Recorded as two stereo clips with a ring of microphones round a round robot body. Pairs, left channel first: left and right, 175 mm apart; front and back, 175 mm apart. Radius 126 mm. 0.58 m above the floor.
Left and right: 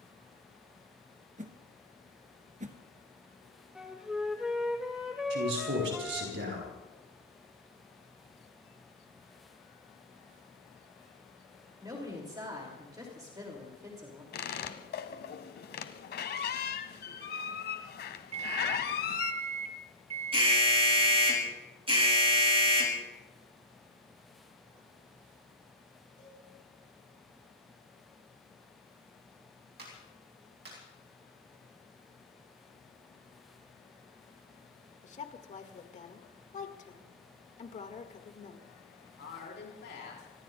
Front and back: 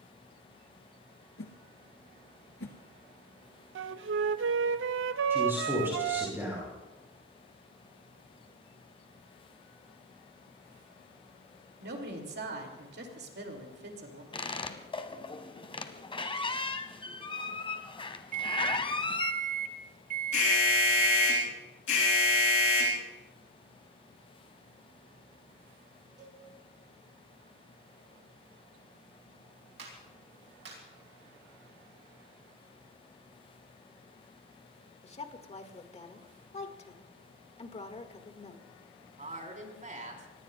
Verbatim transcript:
She was forced to sit down. Nobody inside, just the spittle and fits of The shepherd's wife looked at him, liked him, and brought her a cup of milk. Hard and fast.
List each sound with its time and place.
1.4 s a whoosh: 45° right, 1.6 m
3.8 s a flute: 175° right, 0.6 m
5.3 s a man speaking: 100° right, 5.5 m
11.8 s a woman speaking: 160° right, 2.5 m
14.3 s a squeak: 60° left, 1.4 m
18.3 s a microwave: 140° right, 1.2 m
20.3 s an alarm: 30° right, 4.5 m
26.2 s a cowbell: 155° left, 8 m
29.8 s a clap: 140° right, 3.5 m
35.0 s a woman speaking: 50° left, 2 m
39.2 s a woman speaking: 135° left, 5 m